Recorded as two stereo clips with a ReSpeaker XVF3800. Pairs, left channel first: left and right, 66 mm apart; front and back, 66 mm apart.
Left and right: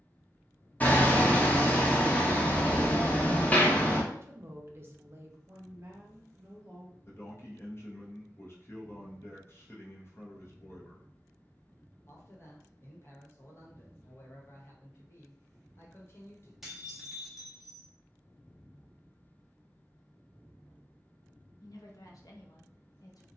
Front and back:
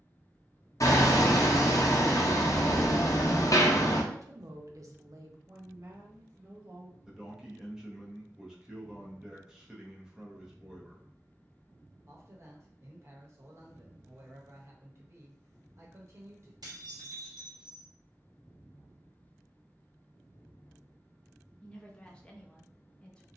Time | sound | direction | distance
0.8 | hammering | 25° left | 0.7 m
4.1 | a woman speaking | 140° right | 0.7 m
5.5 | a woman speaking | 150° right | 1.4 m
7.0 | a man speaking | 105° left | 0.9 m
12.1 | a man speaking | 135° left | 1.2 m
16.6 | dishes clattering | straight behind | 1.0 m
21.6 | a woman speaking | 75° left | 0.8 m